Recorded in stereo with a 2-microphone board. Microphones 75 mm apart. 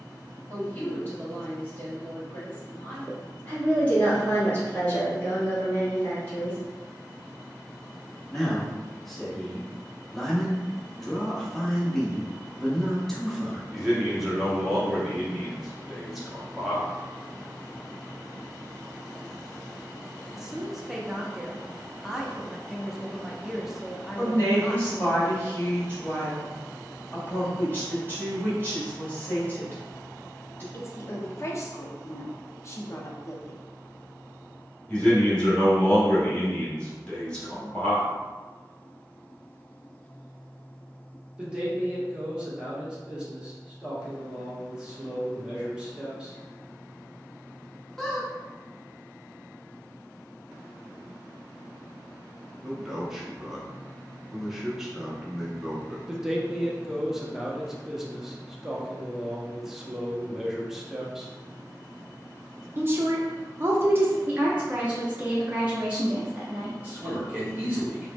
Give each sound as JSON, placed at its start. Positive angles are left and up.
{"t": 0.5, "sound": "a woman speaking", "side_deg": 25, "distance_m": 1.4}
{"t": 3.1, "sound": "a woman speaking", "side_deg": 20, "distance_m": 1.7}
{"t": 8.3, "sound": "a man speaking", "side_deg": 5, "distance_m": 0.8}
{"t": 13.7, "sound": "a man speaking", "side_deg": -5, "distance_m": 1.2}
{"t": 20.3, "sound": "a woman speaking", "side_deg": -5, "distance_m": 0.5}
{"t": 24.2, "sound": "a woman speaking", "side_deg": 25, "distance_m": 1.9}
{"t": 30.7, "sound": "a woman speaking", "side_deg": 40, "distance_m": 0.6}
{"t": 34.9, "sound": "a man speaking", "side_deg": 15, "distance_m": 1.7}
{"t": 41.4, "sound": "a man speaking", "side_deg": -15, "distance_m": 1.0}
{"t": 48.0, "sound": "a squeak", "side_deg": 5, "distance_m": 0.8}
{"t": 52.6, "sound": "a man speaking", "side_deg": -5, "distance_m": 0.8}
{"t": 56.1, "sound": "a man speaking", "side_deg": -5, "distance_m": 0.6}
{"t": 62.8, "sound": "a woman speaking", "side_deg": -30, "distance_m": 0.6}
{"t": 64.3, "sound": "a woman speaking", "side_deg": -20, "distance_m": 0.6}
{"t": 66.8, "sound": "a man speaking", "side_deg": -25, "distance_m": 1.4}